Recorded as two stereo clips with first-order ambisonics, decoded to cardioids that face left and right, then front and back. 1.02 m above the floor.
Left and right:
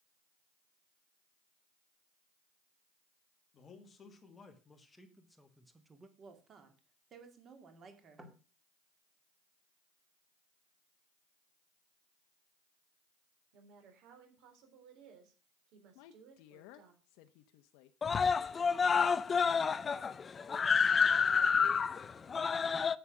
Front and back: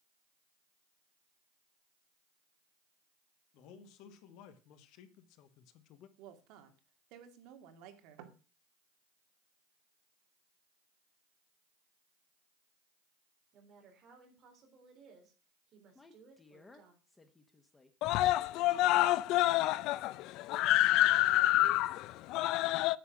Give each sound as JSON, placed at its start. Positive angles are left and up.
{"t": 3.5, "sound": "a man speaking", "azimuth_deg": 25, "distance_m": 2.0}
{"t": 6.2, "sound": "a woman speaking", "azimuth_deg": -150, "distance_m": 2.0}
{"t": 8.2, "sound": "knocking", "azimuth_deg": -170, "distance_m": 2.0}
{"t": 13.5, "sound": "a woman speaking", "azimuth_deg": -120, "distance_m": 3.5}
{"t": 15.9, "sound": "a woman speaking", "azimuth_deg": 75, "distance_m": 0.9}
{"t": 18.0, "sound": "a scream", "azimuth_deg": 20, "distance_m": 0.5}